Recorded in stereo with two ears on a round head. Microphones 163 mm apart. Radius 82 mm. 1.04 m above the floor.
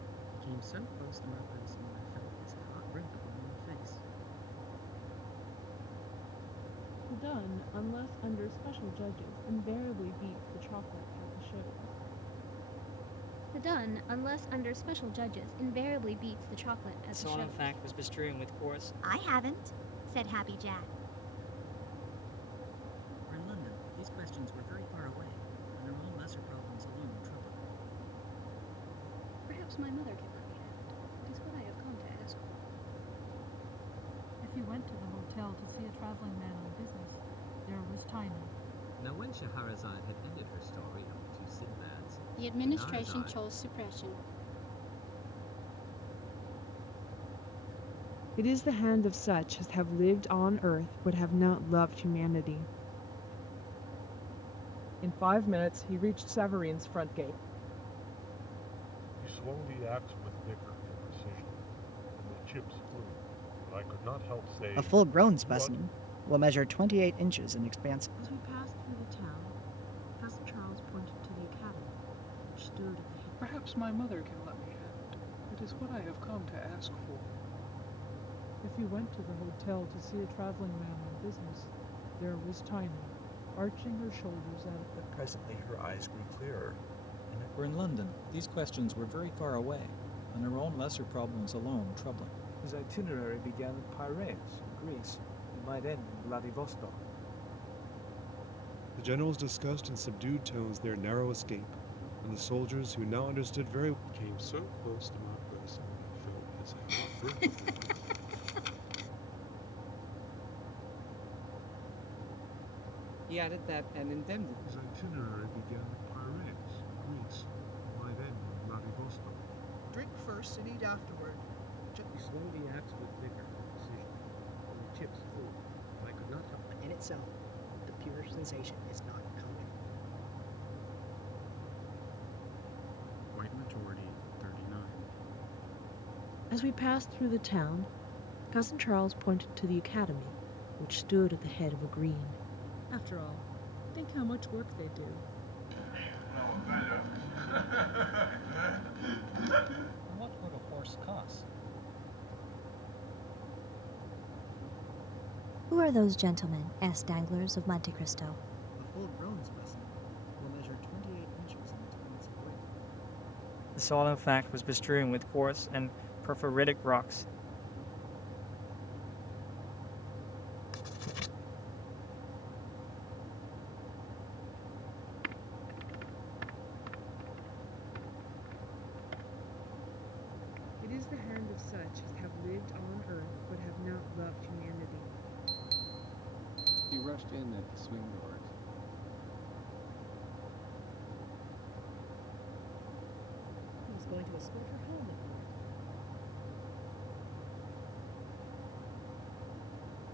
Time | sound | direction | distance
0.3 | a man speaking | 60° right (ahead or behind) | ?
7.1 | a woman speaking | 40° left (ahead or behind) | ?
13.5 | a woman speaking | 45° right (ahead or behind) | ?
17.1 | a man speaking | 45° left (ahead or behind) | ?
19.0 | a woman speaking | 65° right (ahead or behind) | ?
23.3 | a man speaking | 85° right | ?
29.5 | a woman speaking | 50° right (ahead or behind) | ?
34.4 | a woman speaking | 10° right (ahead or behind) | ?
39.0 | a man speaking | 20° left (ahead or behind) | ?
42.4 | a woman speaking | 30° left (ahead or behind) | ?
48.4 | a woman speaking | 35° left (ahead or behind) | ?
55.0 | a woman speaking | 5° right (ahead or behind) | ?
59.2 | a man speaking | 10° right (ahead or behind) | ?
64.8 | a man speaking | 45° right (ahead or behind) | ?
68.2 | a woman speaking | 80° right | ?
73.4 | a woman speaking | centre (ahead or behind) | ?
78.6 | a woman speaking | 15° left (ahead or behind) | ?
85.0 | a man speaking | 15° left (ahead or behind) | ?
87.6 | a man speaking | 25° left (ahead or behind) | ?
92.6 | a man speaking | 15° left (ahead or behind) | ?
99.0 | a man speaking | 35° right (ahead or behind) | ?
104.0 | a man speaking | 60° left (ahead or behind) | ?
106.9 | a giggle | 65° left (ahead or behind) | ?
113.3 | a man speaking | 40° right (ahead or behind) | ?
114.7 | a man speaking | 80° right | ?
119.9 | a woman speaking | 85° right | ?
122.1 | a man speaking | 65° right (ahead or behind) | ?
126.7 | a man speaking | 60° right (ahead or behind) | ?
133.3 | a man speaking | 65° left (ahead or behind) | ?
136.5 | a woman speaking | 50° left (ahead or behind) | ?
142.9 | a woman speaking | 25° left (ahead or behind) | ?
145.7 | laughter | 85° right | ?
150.1 | a man speaking | 35° right (ahead or behind) | ?
155.7 | a woman speaking | 20° right (ahead or behind) | ?
158.8 | a man speaking | 35° left (ahead or behind) | ?
163.8 | a man speaking | 15° left (ahead or behind) | ?
170.7 | writing | 75° left (ahead or behind) | ?
175.2 | typing on a keyboard | 80° right | ?
180.8 | a woman speaking | 50° right (ahead or behind) | ?
185.5 | a bell | 55° right (ahead or behind) | ?
186.9 | a man speaking | 25° right (ahead or behind) | ?
193.9 | a woman speaking | 60° right (ahead or behind) | ?